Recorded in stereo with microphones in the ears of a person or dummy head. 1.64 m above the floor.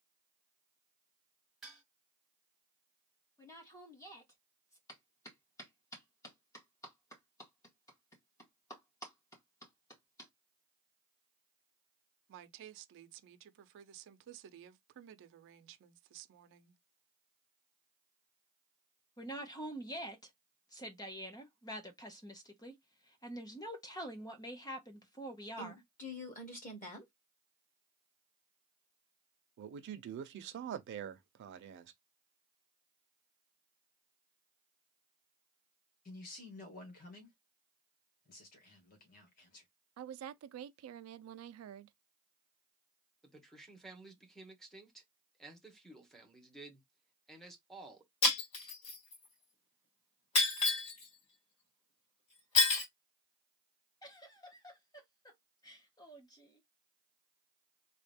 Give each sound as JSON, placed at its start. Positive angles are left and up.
{"t": 1.6, "sound": "dishes clattering", "side_deg": -5, "distance_m": 2.5}
{"t": 3.4, "sound": "a woman speaking", "side_deg": 15, "distance_m": 1.9}
{"t": 4.9, "sound": "a clap", "side_deg": 15, "distance_m": 1.9}
{"t": 12.3, "sound": "a woman speaking", "side_deg": -65, "distance_m": 0.8}
{"t": 19.2, "sound": "a woman speaking", "side_deg": 15, "distance_m": 1.0}
{"t": 25.6, "sound": "a woman speaking", "side_deg": 40, "distance_m": 0.9}
{"t": 29.6, "sound": "a man speaking", "side_deg": -55, "distance_m": 0.7}
{"t": 36.0, "sound": "a man speaking", "side_deg": 45, "distance_m": 1.7}
{"t": 40.0, "sound": "a woman speaking", "side_deg": -80, "distance_m": 0.6}
{"t": 43.2, "sound": "a man speaking", "side_deg": 0, "distance_m": 1.5}
{"t": 48.2, "sound": "breaking glass", "side_deg": 30, "distance_m": 2.5}
{"t": 54.0, "sound": "a giggle", "side_deg": 15, "distance_m": 1.2}